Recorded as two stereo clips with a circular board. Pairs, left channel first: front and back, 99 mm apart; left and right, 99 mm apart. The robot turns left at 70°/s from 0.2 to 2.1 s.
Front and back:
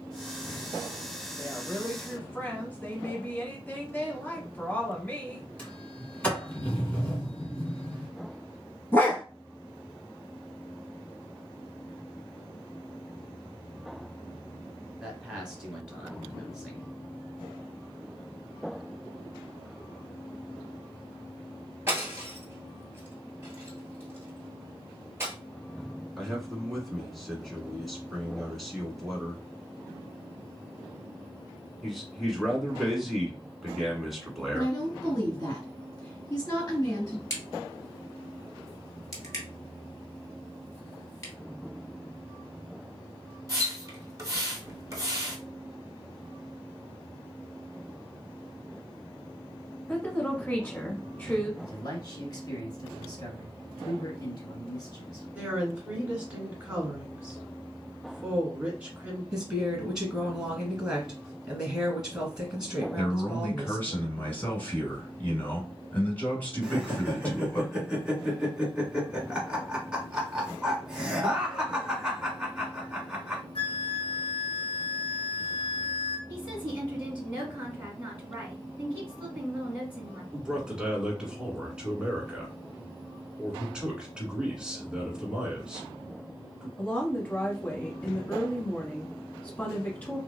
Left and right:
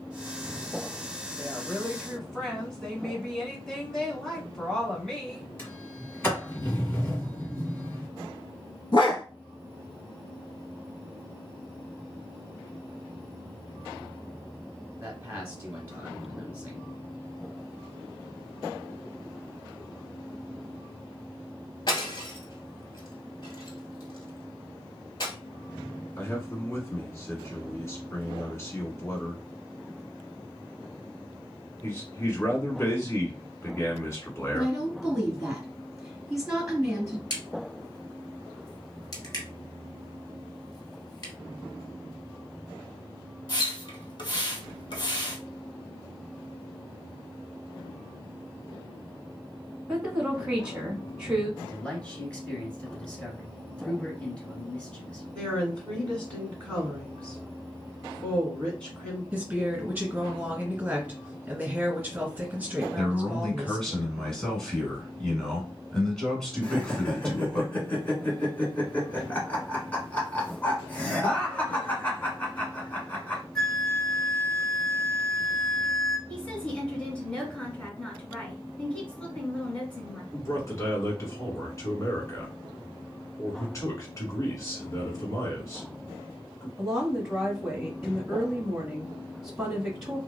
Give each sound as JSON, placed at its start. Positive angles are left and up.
{"t": 1.4, "sound": "a woman speaking", "azimuth_deg": 65, "distance_m": 1.1}
{"t": 5.6, "sound": "a sliding door", "azimuth_deg": 55, "distance_m": 1.8}
{"t": 8.9, "sound": "a dog barking", "azimuth_deg": 65, "distance_m": 0.6}
{"t": 15.0, "sound": "a man speaking", "azimuth_deg": -120, "distance_m": 1.2}
{"t": 21.9, "sound": "breaking glass", "azimuth_deg": 115, "distance_m": 1.1}
{"t": 26.2, "sound": "a man speaking", "azimuth_deg": 90, "distance_m": 1.1}
{"t": 31.8, "sound": "a man speaking", "azimuth_deg": 95, "distance_m": 1.2}
{"t": 34.5, "sound": "a woman speaking", "azimuth_deg": -5, "distance_m": 1.9}
{"t": 37.3, "sound": "a crack", "azimuth_deg": 50, "distance_m": 1.5}
{"t": 43.5, "sound": "a splash", "azimuth_deg": 125, "distance_m": 1.1}
{"t": 49.9, "sound": "a woman speaking", "azimuth_deg": -25, "distance_m": 1.1}
{"t": 51.6, "sound": "a man speaking", "azimuth_deg": 15, "distance_m": 1.4}
{"t": 55.4, "sound": "a woman speaking", "azimuth_deg": 150, "distance_m": 1.7}
{"t": 59.3, "sound": "a woman speaking", "azimuth_deg": -120, "distance_m": 1.6}
{"t": 63.0, "sound": "a man speaking", "azimuth_deg": 20, "distance_m": 1.4}
{"t": 66.6, "sound": "laughter", "azimuth_deg": 120, "distance_m": 1.3}
{"t": 73.5, "sound": "a flute", "azimuth_deg": 5, "distance_m": 0.6}
{"t": 76.3, "sound": "a woman speaking", "azimuth_deg": 140, "distance_m": 1.2}
{"t": 80.3, "sound": "a man speaking", "azimuth_deg": 105, "distance_m": 1.2}
{"t": 86.8, "sound": "a woman speaking", "azimuth_deg": -15, "distance_m": 1.2}